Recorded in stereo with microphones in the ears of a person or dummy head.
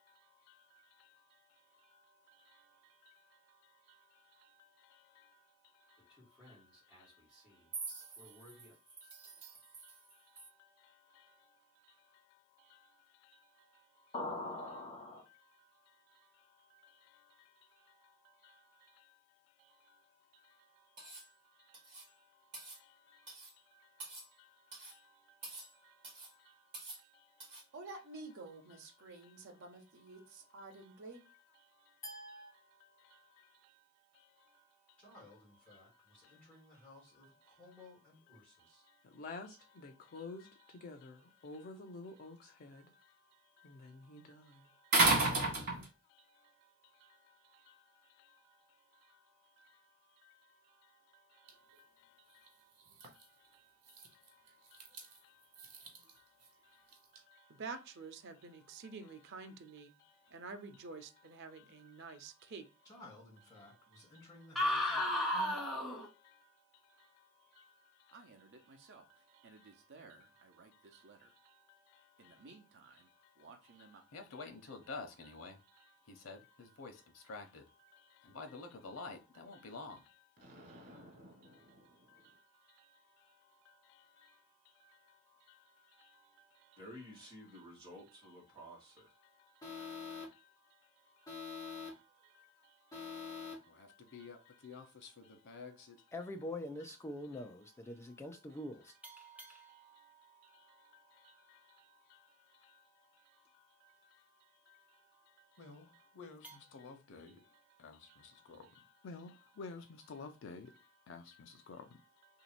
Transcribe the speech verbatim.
The two friends, as we see, were worthy of "Oh, let me go, Miss Green," said one of the youths ardently. Child, in fact, was entering the house of Homo and Ursus. At last they closed together over the little oak's head, and then he died. The bachelors have been exceedingly kind to me, and I rejoiced at having a nice cake. Child, in fact, was entering the house. Ow! I entered it myself, and it is there I write this letter. In the meantime, watching them out. "You have to wait until dusk, anyway," he said, his voice abstracted. "And by the look of the light, that won't be long." There you see the results of the process. We'll have to be up at the office for the bags. It... Every boy in this school knows that it is against the rules. "Well, where's Mister Loveday?" asked Missus Garvin. "Well, where's Mister Loveday?" asked Missus Garvin.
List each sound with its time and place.
6.0 s a man speaking: 5° left (ahead or behind), 1.9 m
7.7 s a clink: 15° right (ahead or behind), 0.6 m
14.1 s an explosion: 30° left (ahead or behind), 1.7 m
21.0 s cutlery clinking: 35° right (ahead or behind), 1.8 m
27.7 s a woman speaking: 65° right (ahead or behind), 1.2 m
32.0 s a clink: 15° left (ahead or behind), 2.5 m
35.0 s a man speaking: 10° left (ahead or behind), 2 m
39.0 s a woman speaking: 45° left (ahead or behind), 0.6 m
44.9 s a door slam: 50° right (ahead or behind), 1.7 m
51.5 s crushing: 45° right (ahead or behind), 1.2 m
57.5 s a woman speaking: 65° right (ahead or behind), 0.8 m
62.9 s a man speaking: 20° left (ahead or behind), 2.5 m
64.5 s a scream: centre (ahead or behind), 1.4 m
68.1 s a man speaking: 65° right (ahead or behind), 0.9 m
74.1 s a man speaking: 80° left, 0.9 m
80.4 s an explosion: 50° right (ahead or behind), 1.2 m
86.8 s a man speaking: 25° right (ahead or behind), 1.7 m
89.6 s an alarm: 20° left (ahead or behind), 1.3 m
93.7 s a man speaking: 70° left (ahead or behind), 1.0 m
96.1 s a man speaking: 15° left (ahead or behind), 0.5 m
99.0 s a bell: 5° right (ahead or behind), 0.6 m
105.6 s a man speaking: 65° left (ahead or behind), 1.0 m
109.0 s a man speaking: 70° left (ahead or behind), 0.5 m